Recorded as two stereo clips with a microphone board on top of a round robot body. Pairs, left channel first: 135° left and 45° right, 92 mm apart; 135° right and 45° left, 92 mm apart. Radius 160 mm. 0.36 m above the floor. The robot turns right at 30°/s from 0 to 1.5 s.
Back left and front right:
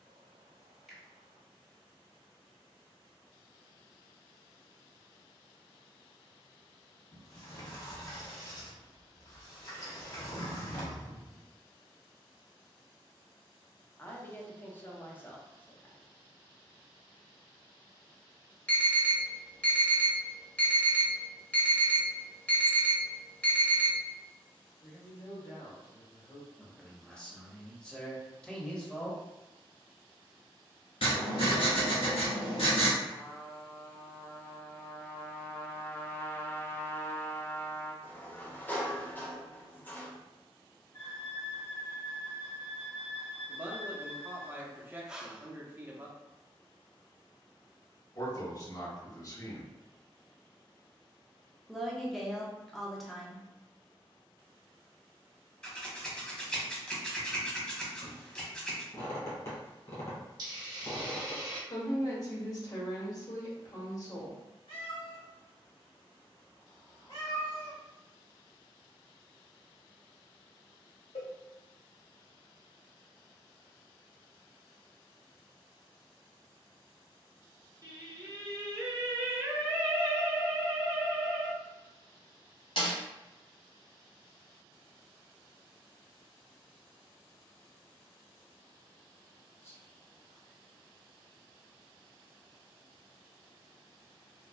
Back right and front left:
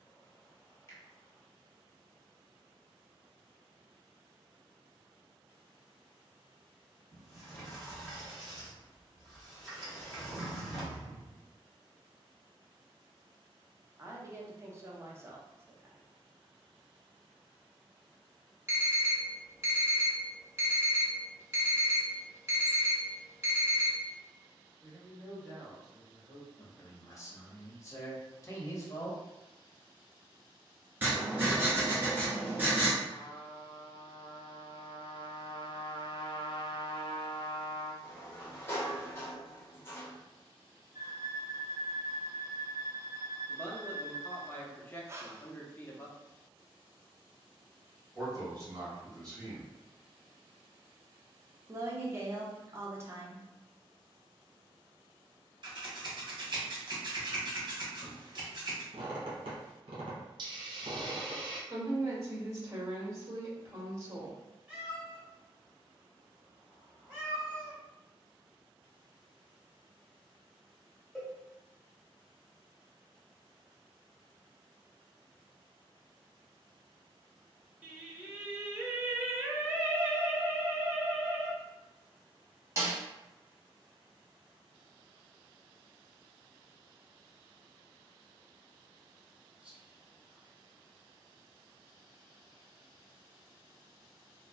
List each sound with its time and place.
0.9 s a finger snap: 130° right, 1.4 m
7.1 s a sliding door: 140° left, 1.7 m
14.0 s a woman speaking: 80° left, 0.9 m
18.7 s an alarm: 75° left, 1.4 m
24.8 s a man speaking: 135° left, 1.5 m
26.6 s a man speaking: 150° right, 1.2 m
31.0 s writing: 115° left, 1.0 m
33.1 s a trumpet: 155° right, 0.6 m
38.0 s a sliding door: 170° right, 1.0 m
40.9 s a violin: 90° left, 1.7 m
43.5 s a man speaking: 90° right, 0.9 m
45.1 s breathing: 30° left, 0.6 m
48.1 s a man speaking: 90° left, 1.9 m
51.7 s a woman speaking: 50° left, 0.9 m
55.6 s scissors: 60° left, 1.2 m
58.9 s a squeak: 75° left, 1.3 m
60.4 s a hiss: 5° left, 0.5 m
61.7 s a woman speaking: 95° left, 1.7 m
64.7 s a cat meowing: 125° left, 1.5 m
71.2 s a cowbell: 135° left, 0.8 m
77.8 s singing: 20° right, 1.0 m
82.8 s a snare drum: 105° left, 0.8 m
89.6 s whispering: 110° left, 1.5 m